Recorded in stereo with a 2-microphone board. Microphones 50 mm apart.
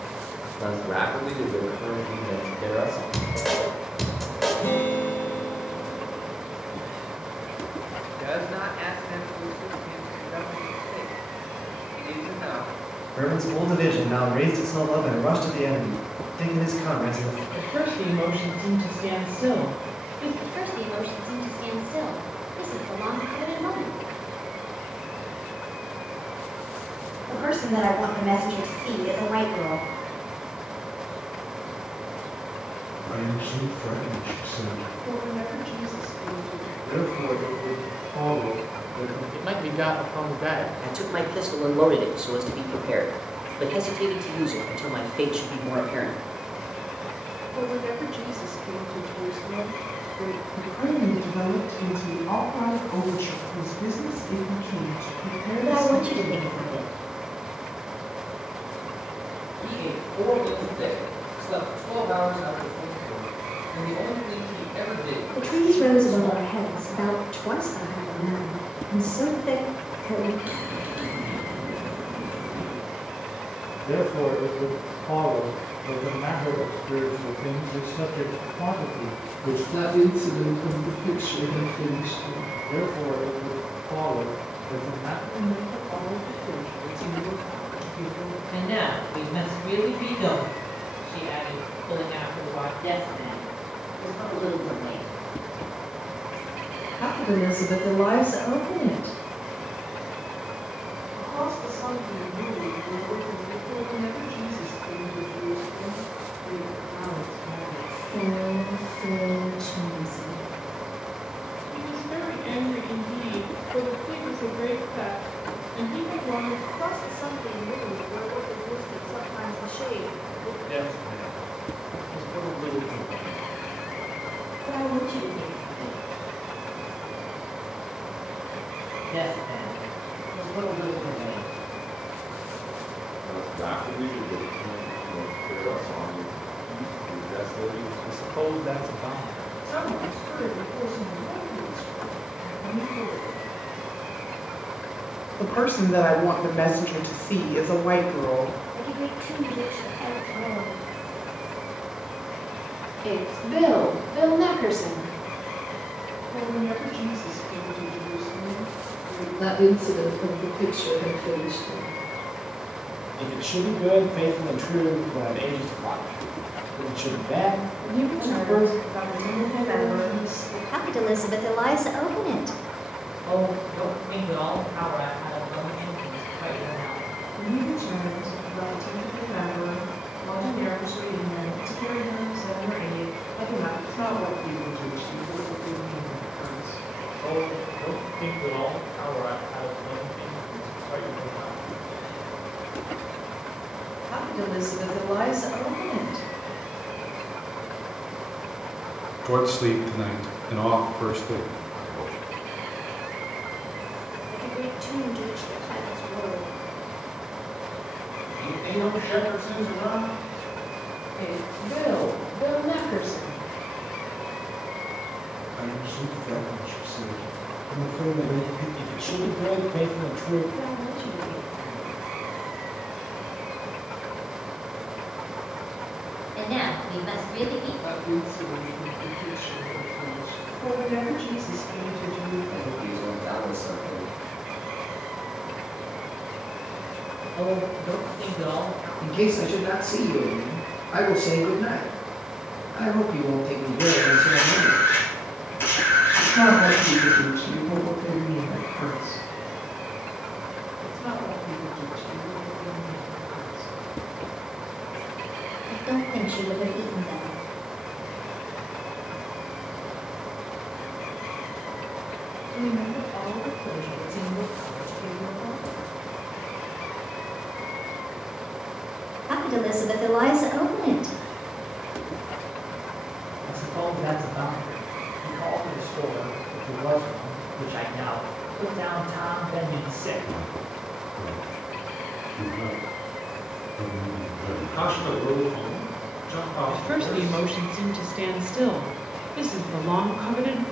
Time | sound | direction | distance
0.6 | a man speaking | 10° left (ahead or behind) | 1.4 m
3.1 | a man speaking | centre (ahead or behind) | 1.0 m
4.6 | a guitar | 45° left (ahead or behind) | 0.7 m
8.0 | a man speaking | 25° right (ahead or behind) | 1.1 m
13.2 | a man speaking | 10° left (ahead or behind) | 1.9 m
17.5 | a woman speaking | 30° right (ahead or behind) | 1.1 m
20.4 | a woman speaking | 35° right (ahead or behind) | 1.0 m
27.3 | a woman speaking | 20° right (ahead or behind) | 2.5 m
33.1 | a man speaking | 30° left (ahead or behind) | 1.7 m
35.0 | a woman speaking | 10° right (ahead or behind) | 1.3 m
36.9 | a man speaking | 65° right (ahead or behind) | 3 m
39.3 | a man speaking | 10° right (ahead or behind) | 0.9 m
40.8 | a man speaking | 15° right (ahead or behind) | 0.9 m
47.5 | a woman speaking | 10° right (ahead or behind) | 0.8 m
50.6 | a woman speaking | 55° left (ahead or behind) | 3 m
55.6 | a woman speaking | 25° right (ahead or behind) | 1.2 m
59.6 | a man speaking | 10° right (ahead or behind) | 2 m
65.3 | a woman speaking | 20° left (ahead or behind) | 1.3 m
70.5 | a bell | 35° right (ahead or behind) | 1.0 m
73.8 | a man speaking | 45° left (ahead or behind) | 3 m
79.7 | a woman speaking | 50° left (ahead or behind) | 2.5 m
82.7 | a man speaking | 20° right (ahead or behind) | 3 m
85.2 | a woman speaking | 10° right (ahead or behind) | 1.6 m
88.5 | a woman speaking | 30° left (ahead or behind) | 2.5 m
92.8 | a woman speaking | 45° left (ahead or behind) | 3 m
97.0 | a woman speaking | 40° left (ahead or behind) | 1.0 m
101.2 | a woman speaking | 55° right (ahead or behind) | 2.5 m
103.7 | a woman speaking | 50° right (ahead or behind) | 3 m
107.9 | a woman speaking | 10° left (ahead or behind) | 1.3 m
111.7 | a woman speaking | 10° left (ahead or behind) | 1.0 m
116.6 | a woman speaking | 25° left (ahead or behind) | 1.0 m
120.7 | a woman speaking | 10° left (ahead or behind) | 1.4 m
124.7 | a woman speaking | 15° right (ahead or behind) | 2 m
129.1 | a woman speaking | 50° right (ahead or behind) | 1.6 m
133.3 | a man speaking | 10° right (ahead or behind) | 2 m
138.0 | a man speaking | 15° right (ahead or behind) | 1.0 m
139.7 | a woman speaking | 20° left (ahead or behind) | 3.5 m
145.4 | a woman speaking | 40° left (ahead or behind) | 1.0 m
148.7 | a woman speaking | 40° right (ahead or behind) | 2.5 m
153.0 | a woman speaking | 5° left (ahead or behind) | 2.5 m
156.3 | a woman speaking | centre (ahead or behind) | 1.9 m
159.4 | a woman speaking | 20° left (ahead or behind) | 1.2 m
163.2 | a man speaking | 5° right (ahead or behind) | 2 m
167.8 | a woman speaking | 40° right (ahead or behind) | 1.2 m
169.1 | a woman speaking | 65° left (ahead or behind) | 4 m
170.7 | a woman speaking | 10° left (ahead or behind) | 0.8 m
173.3 | a man speaking | 40° right (ahead or behind) | 3 m
177.4 | a woman speaking | 70° left (ahead or behind) | 3 m
183.8 | a woman speaking | 60° left (ahead or behind) | 3.5 m
187.2 | a man speaking | 35° left (ahead or behind) | 1.9 m
194.1 | a woman speaking | 15° right (ahead or behind) | 1.9 m
199.2 | a man speaking | centre (ahead or behind) | 1.2 m
204.3 | a woman speaking | 5° right (ahead or behind) | 1.4 m
208.4 | a man speaking | 55° left (ahead or behind) | 2.5 m
211.2 | a woman speaking | 50° left (ahead or behind) | 1.3 m
215.6 | a man speaking | 25° right (ahead or behind) | 2 m
218.8 | a man speaking | 10° left (ahead or behind) | 1.5 m
220.5 | a woman speaking | 20° left (ahead or behind) | 3 m
226.3 | a woman speaking | 10° left (ahead or behind) | 2.5 m
227.8 | a woman speaking | 55° left (ahead or behind) | 1.7 m
230.6 | a woman speaking | 15° left (ahead or behind) | 2 m
232.5 | a man speaking | 50° right (ahead or behind) | 1.6 m
237.4 | a man speaking | 5° left (ahead or behind) | 3.5 m
239.0 | a man speaking | 20° left (ahead or behind) | 3 m
243.8 | a camera shutter | 45° left (ahead or behind) | 3.5 m
246.2 | a woman speaking | 55° left (ahead or behind) | 2.5 m
250.8 | a woman speaking | centre (ahead or behind) | 4 m
255.7 | a woman speaking | 25° right (ahead or behind) | 1.4 m
262.5 | a woman speaking | 50° left (ahead or behind) | 2 m
269.3 | a woman speaking | 15° right (ahead or behind) | 1.1 m
273.4 | a man speaking | 40° right (ahead or behind) | 2 m
280.2 | a man speaking | 5° right (ahead or behind) | 4 m
284.6 | a man speaking | 65° left (ahead or behind) | 3.5 m
286.7 | a woman speaking | 20° right (ahead or behind) | 0.9 m